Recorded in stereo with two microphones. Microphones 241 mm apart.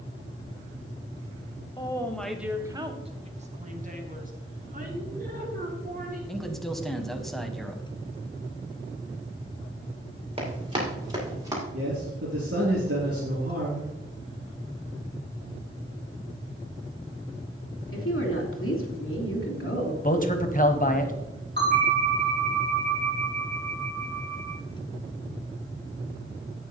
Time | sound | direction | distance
1.8 | a woman speaking | 20° left (ahead or behind) | 1.1 m
6.3 | a man speaking | centre (ahead or behind) | 1.3 m
10.4 | running footsteps | 20° right (ahead or behind) | 5 m
11.7 | a man speaking | 70° right (ahead or behind) | 3 m
17.9 | a woman speaking | 60° left (ahead or behind) | 2.5 m
20.0 | a man speaking | 35° left (ahead or behind) | 1.2 m
21.6 | a bell | 45° right (ahead or behind) | 5.5 m